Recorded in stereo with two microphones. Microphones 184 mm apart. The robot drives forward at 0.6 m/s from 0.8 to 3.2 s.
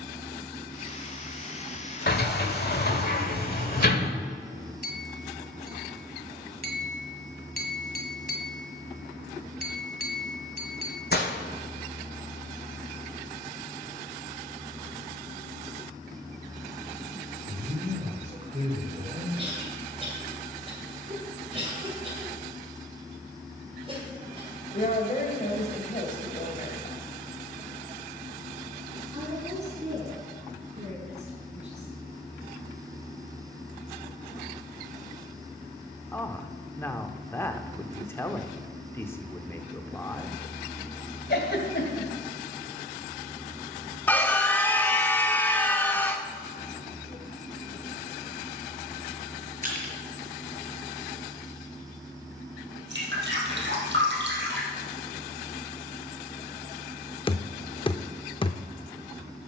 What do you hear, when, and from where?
2.1 s a sliding door: 60° left (ahead or behind), 1.3 m
4.8 s a clink: 60° left (ahead or behind), 1.6 m
11.1 s breaking glass: 65° left (ahead or behind), 2 m
17.5 s a man speaking: 40° right (ahead or behind), 1.9 m
19.4 s a cough: 30° right (ahead or behind), 2.5 m
24.7 s a woman speaking: 45° left (ahead or behind), 2.5 m
29.1 s a woman speaking: 35° right (ahead or behind), 5 m
36.1 s a man speaking: 15° left (ahead or behind), 0.9 m
41.3 s a giggle: 65° left (ahead or behind), 2 m
44.1 s a scream: 10° left (ahead or behind), 1.0 m
49.6 s crushing: 45° right (ahead or behind), 4.5 m
52.9 s dripping: 85° right, 4 m
57.3 s knocking: 30° left (ahead or behind), 0.5 m